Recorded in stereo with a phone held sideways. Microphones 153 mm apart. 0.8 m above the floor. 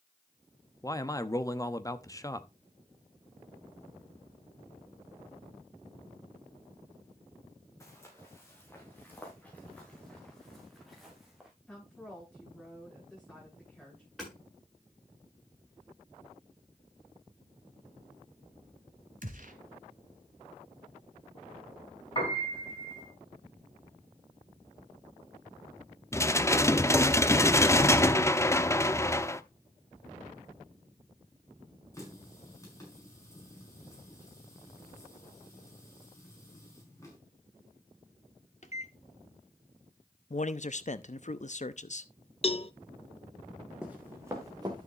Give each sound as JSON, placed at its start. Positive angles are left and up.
{"t": 0.8, "sound": "a man speaking", "side_deg": 20, "distance_m": 0.9}
{"t": 7.8, "sound": "footsteps", "side_deg": 20, "distance_m": 5.0}
{"t": 11.7, "sound": "a woman speaking", "side_deg": 5, "distance_m": 10.0}
{"t": 14.2, "sound": "hammering", "side_deg": 0, "distance_m": 9.0}
{"t": 19.2, "sound": "a gunshot", "side_deg": -60, "distance_m": 1.6}
{"t": 22.1, "sound": "a piano", "side_deg": 35, "distance_m": 5.5}
{"t": 26.1, "sound": "dishes clattering", "side_deg": 15, "distance_m": 0.7}
{"t": 31.9, "sound": "a running tap", "side_deg": 20, "distance_m": 6.0}
{"t": 38.6, "sound": "a microwave", "side_deg": 50, "distance_m": 1.1}
{"t": 40.3, "sound": "a man speaking", "side_deg": 50, "distance_m": 0.7}
{"t": 42.4, "sound": "a cowbell", "side_deg": 40, "distance_m": 0.8}
{"t": 43.8, "sound": "running footsteps", "side_deg": -5, "distance_m": 2.5}